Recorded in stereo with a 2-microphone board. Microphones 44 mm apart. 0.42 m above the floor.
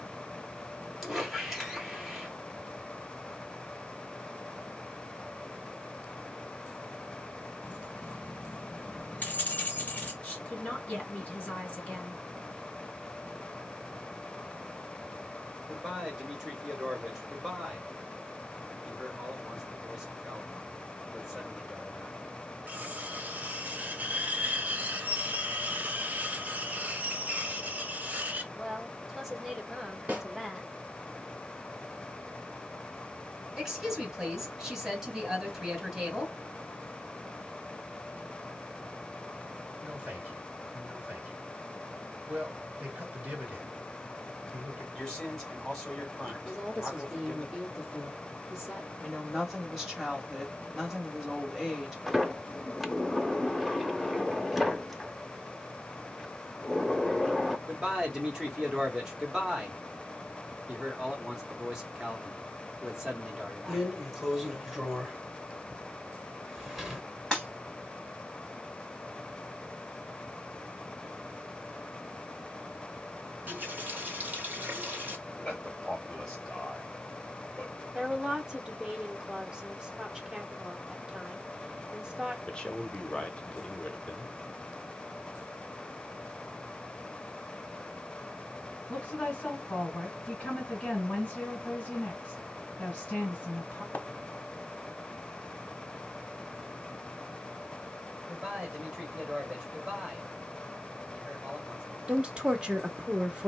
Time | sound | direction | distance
1.0 | a squeak | 5° right (ahead or behind) | 1.8 m
7.6 | keys jangling | 35° left (ahead or behind) | 1.5 m
10.2 | a woman speaking | 30° left (ahead or behind) | 2 m
15.7 | a man speaking | 5° right (ahead or behind) | 1.8 m
22.7 | cutlery clinking | 35° right (ahead or behind) | 0.7 m
28.5 | a woman speaking | 5° right (ahead or behind) | 0.9 m
30.1 | a snare drum | 30° right (ahead or behind) | 1.6 m
33.6 | a woman speaking | 10° right (ahead or behind) | 2 m
39.7 | a man speaking | 25° right (ahead or behind) | 1.6 m
44.9 | a man speaking | 15° left (ahead or behind) | 1.9 m
46.5 | a woman speaking | 10° right (ahead or behind) | 1.4 m
49.0 | a woman speaking | centre (ahead or behind) | 1.5 m
52.1 | a sliding door | centre (ahead or behind) | 0.5 m
57.7 | a man speaking | 10° right (ahead or behind) | 1.3 m
63.7 | a drawer | centre (ahead or behind) | 1.8 m
67.3 | breaking glass | 15° left (ahead or behind) | 1.3 m
73.3 | a running tap | 35° right (ahead or behind) | 1.0 m
75.3 | a man speaking | 10° left (ahead or behind) | 1.7 m
78.0 | a woman speaking | 15° right (ahead or behind) | 0.9 m
82.5 | a man speaking | 25° left (ahead or behind) | 0.8 m
88.9 | a woman speaking | 30° left (ahead or behind) | 2 m
93.9 | a splash | 35° left (ahead or behind) | 0.6 m
98.3 | a man speaking | 25° right (ahead or behind) | 1.4 m
102.1 | a woman speaking | 20° right (ahead or behind) | 0.8 m